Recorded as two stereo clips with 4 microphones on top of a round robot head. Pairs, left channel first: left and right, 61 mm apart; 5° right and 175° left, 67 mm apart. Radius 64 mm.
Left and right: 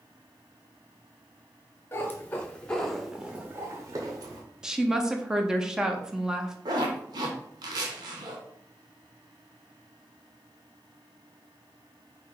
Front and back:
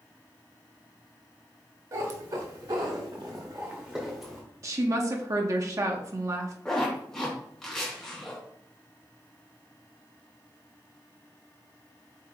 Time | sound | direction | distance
1.9 | a cat meowing | 140° left | 0.9 m
4.6 | a woman speaking | 165° right | 0.7 m
6.7 | a zipper | 85° right | 0.7 m